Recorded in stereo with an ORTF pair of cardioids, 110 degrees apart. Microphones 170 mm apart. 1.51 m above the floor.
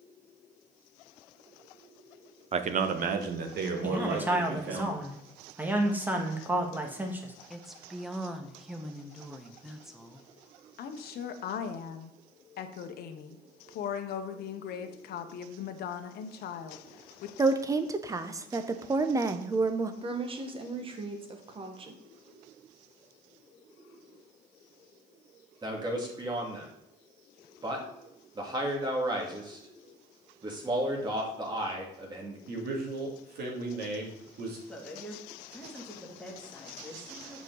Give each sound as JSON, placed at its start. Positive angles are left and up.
{"t": 2.5, "sound": "a man speaking", "azimuth_deg": -35, "distance_m": 0.7}
{"t": 3.8, "sound": "a man speaking", "azimuth_deg": -10, "distance_m": 1.5}
{"t": 7.5, "sound": "a woman speaking", "azimuth_deg": 0, "distance_m": 1.0}
{"t": 10.8, "sound": "a woman speaking", "azimuth_deg": 65, "distance_m": 1.0}
{"t": 17.4, "sound": "a woman speaking", "azimuth_deg": -20, "distance_m": 0.7}
{"t": 20.0, "sound": "a woman speaking", "azimuth_deg": -30, "distance_m": 1.4}
{"t": 25.6, "sound": "a man speaking", "azimuth_deg": -25, "distance_m": 2.0}
{"t": 32.5, "sound": "a man speaking", "azimuth_deg": -60, "distance_m": 2.5}
{"t": 34.7, "sound": "a woman speaking", "azimuth_deg": 5, "distance_m": 2.5}